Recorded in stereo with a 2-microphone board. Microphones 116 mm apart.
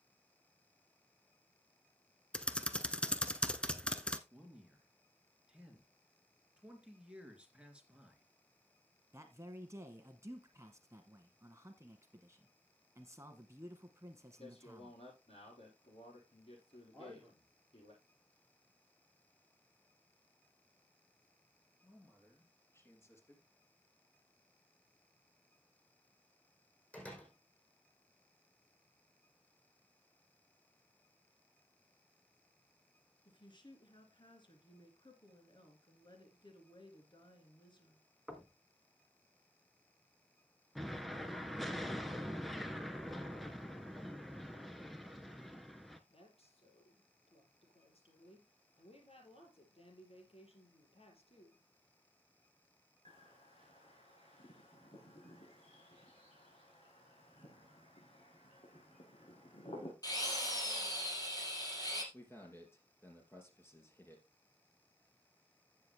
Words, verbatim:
One year, ten, twenty years pass by. That very day, a duke passed that way on a hunting expedition and saw the beautiful princess in the town. Guess you're long up now that the water can get through the gate. He went. No, mother, she insisted. If you shoot haphazard, you may cripple an elk and let it get away to die in misery. That's so, Fluff declared sturdily. And we've had lots of dandy vacations in the past, too. We found it, then the precipices hid it.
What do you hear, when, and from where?
2.3 s typing on a keyboard: 10° left (ahead or behind), 0.9 m
4.3 s a man speaking: 10° right (ahead or behind), 2.5 m
9.1 s a man speaking: 25° right (ahead or behind), 1.1 m
14.4 s a man speaking: 55° left (ahead or behind), 7 m
16.9 s a man speaking: 20° left (ahead or behind), 7.5 m
21.8 s a man speaking: 20° left (ahead or behind), 3.5 m
26.9 s a door slam: 10° left (ahead or behind), 5 m
33.2 s a woman speaking: 40° left (ahead or behind), 2.5 m
38.3 s knocking: centre (ahead or behind), 1.3 m
40.8 s an explosion: centre (ahead or behind), 1.0 m
46.1 s a woman speaking: 60° left (ahead or behind), 4.5 m
53.0 s a bird: 55° left (ahead or behind), 4.5 m
60.0 s a drill: 30° left (ahead or behind), 3.5 m
62.1 s a man speaking: 20° left (ahead or behind), 3 m